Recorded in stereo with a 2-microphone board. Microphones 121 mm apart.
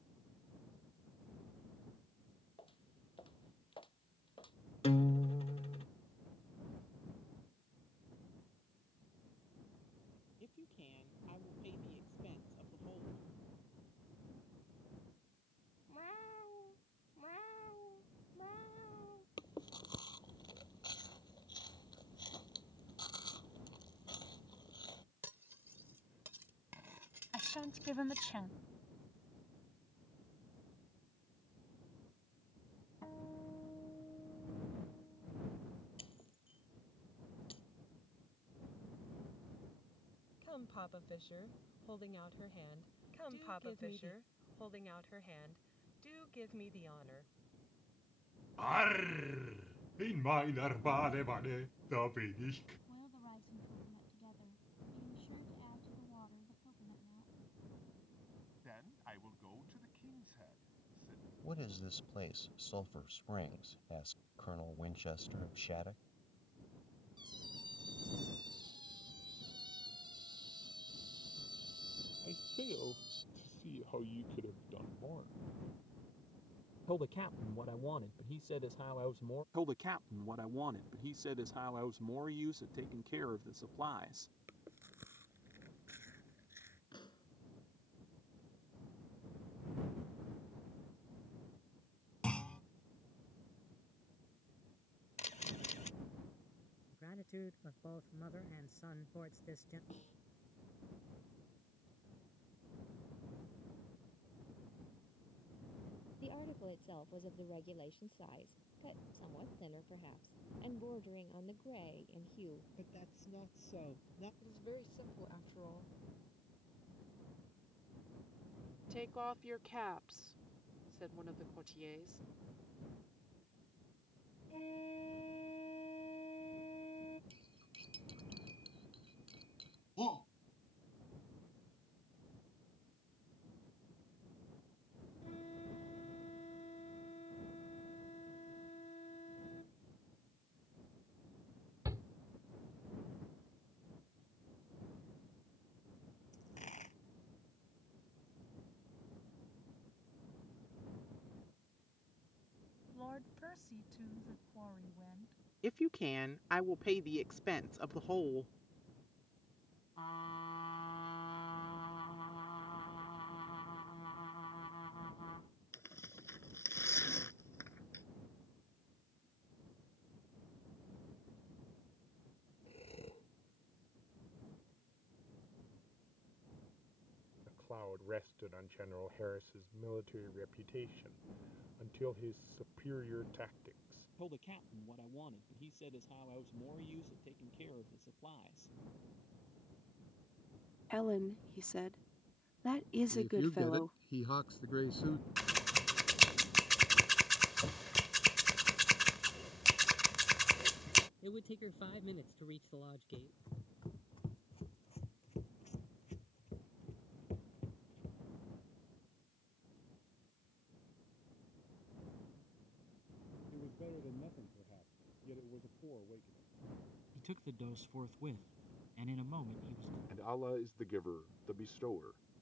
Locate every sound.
2.6 s footsteps: 45° left (ahead or behind)
4.8 s a guitar: 55° left (ahead or behind)
10.4 s a woman speaking: 65° left (ahead or behind)
15.9 s a cat meowing: 70° left (ahead or behind)
19.4 s chewing: 35° left (ahead or behind)
25.2 s cutlery clinking: 20° right (ahead or behind)
27.3 s a woman speaking: 5° left (ahead or behind)
33.0 s a guitar: 25° left (ahead or behind)
36.0 s breaking glass: 50° left (ahead or behind)
40.4 s a woman speaking: 45° left (ahead or behind)
43.1 s a woman speaking: 10° left (ahead or behind)
48.6 s singing: centre (ahead or behind)
52.9 s a woman speaking: 50° left (ahead or behind)
58.6 s a man speaking: 10° right (ahead or behind)
61.4 s a man speaking: 55° left (ahead or behind)
67.2 s a squeak: 40° right (ahead or behind)
72.2 s a man speaking: 85° left
76.9 s a man speaking: 65° left (ahead or behind)
79.5 s a man speaking: 35° right (ahead or behind)
84.5 s chewing: 20° right (ahead or behind)
86.9 s a pop: 40° left (ahead or behind)
92.2 s a clunk: 10° left (ahead or behind)
95.2 s a camera shutter: 70° left (ahead or behind)
96.9 s a man speaking: 25° left (ahead or behind)
99.9 s a snare drum: 70° left (ahead or behind)
106.2 s a woman speaking: 45° left (ahead or behind)
112.8 s a man speaking: 70° left (ahead or behind)
114.4 s a woman speaking: 45° left (ahead or behind)
118.9 s a woman speaking: 5° right (ahead or behind)
124.5 s a flute: 55° left (ahead or behind)
127.3 s cutlery clinking: 50° right (ahead or behind)
130.0 s a shout: 50° left (ahead or behind)
135.2 s a flute: 70° left (ahead or behind)
141.8 s a shout: 30° right (ahead or behind)
146.3 s a dropped coin: 85° left
152.9 s a woman speaking: centre (ahead or behind)
155.6 s a woman speaking: 5° left (ahead or behind)
160.0 s a trumpet: 50° left (ahead or behind)
165.7 s tearing paper: 20° left (ahead or behind)
172.7 s breathing: 55° left (ahead or behind)
177.5 s a man speaking: 15° right (ahead or behind)
184.2 s a man speaking: 65° left (ahead or behind)
190.9 s a woman speaking: 10° left (ahead or behind)
193.1 s a man speaking: 45° left (ahead or behind)
195.4 s scissors: centre (ahead or behind)
201.2 s a man speaking: 55° left (ahead or behind)
203.1 s running footsteps: 30° left (ahead or behind); by 208.2 s 70° left (ahead or behind)
213.5 s a man speaking: 70° left (ahead or behind)
217.2 s a man speaking: 80° right
220.1 s a man speaking: 10° left (ahead or behind)